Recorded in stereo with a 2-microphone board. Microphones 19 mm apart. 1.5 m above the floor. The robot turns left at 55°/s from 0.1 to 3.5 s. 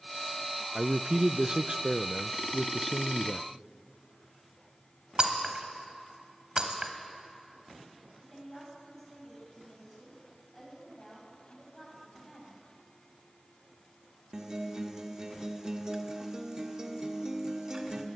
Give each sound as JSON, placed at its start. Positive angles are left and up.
{"t": 0.8, "sound": "a man speaking", "azimuth_deg": -65, "distance_m": 0.6}
{"t": 5.2, "sound": "breaking glass", "side_deg": -50, "distance_m": 1.8}
{"t": 8.2, "sound": "a woman speaking", "side_deg": 10, "distance_m": 9.0}
{"t": 14.3, "sound": "a guitar", "side_deg": -35, "distance_m": 1.4}